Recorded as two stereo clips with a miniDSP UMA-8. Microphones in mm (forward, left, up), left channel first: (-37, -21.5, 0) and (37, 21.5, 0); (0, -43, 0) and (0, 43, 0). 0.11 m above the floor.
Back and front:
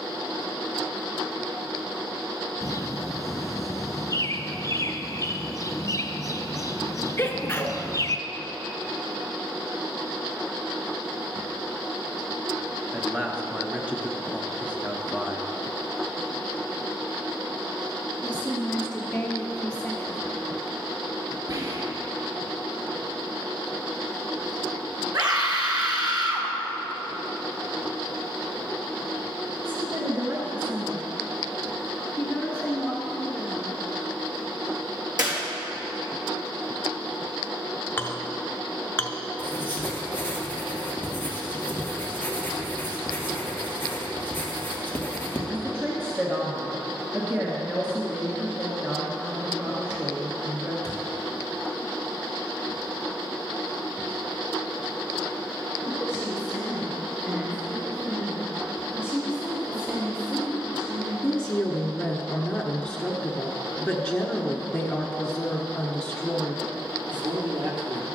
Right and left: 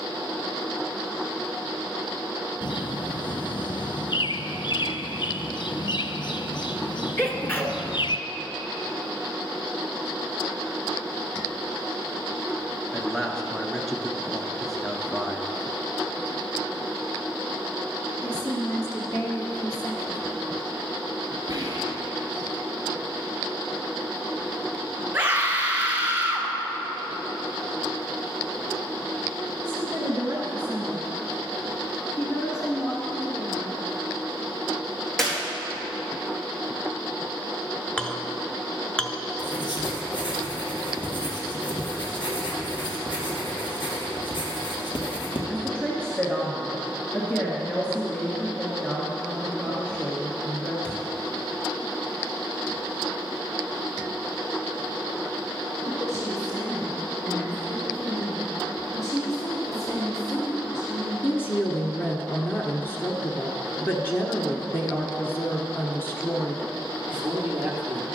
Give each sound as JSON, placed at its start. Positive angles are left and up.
{"t": 2.6, "sound": "a bird", "azimuth_deg": -105, "distance_m": 0.6}
{"t": 7.2, "sound": "a sneeze", "azimuth_deg": -120, "distance_m": 1.3}
{"t": 12.9, "sound": "a man speaking", "azimuth_deg": -15, "distance_m": 1.2}
{"t": 18.2, "sound": "a woman speaking", "azimuth_deg": -80, "distance_m": 2.5}
{"t": 21.5, "sound": "whispering", "azimuth_deg": 60, "distance_m": 3.5}
{"t": 25.1, "sound": "a scream", "azimuth_deg": 30, "distance_m": 1.9}
{"t": 29.6, "sound": "a woman speaking", "azimuth_deg": 40, "distance_m": 2.5}
{"t": 32.2, "sound": "a woman speaking", "azimuth_deg": -90, "distance_m": 1.5}
{"t": 35.2, "sound": "a clap", "azimuth_deg": -5, "distance_m": 4.0}
{"t": 38.0, "sound": "a clink", "azimuth_deg": -150, "distance_m": 0.7}
{"t": 39.4, "sound": "writing", "azimuth_deg": -85, "distance_m": 2.0}
{"t": 45.5, "sound": "a woman speaking", "azimuth_deg": -20, "distance_m": 1.9}
{"t": 50.8, "sound": "a thud", "azimuth_deg": -105, "distance_m": 4.0}
{"t": 55.8, "sound": "a woman speaking", "azimuth_deg": -45, "distance_m": 3.0}
{"t": 61.2, "sound": "a woman speaking", "azimuth_deg": -85, "distance_m": 1.4}
{"t": 67.1, "sound": "a man speaking", "azimuth_deg": 20, "distance_m": 2.5}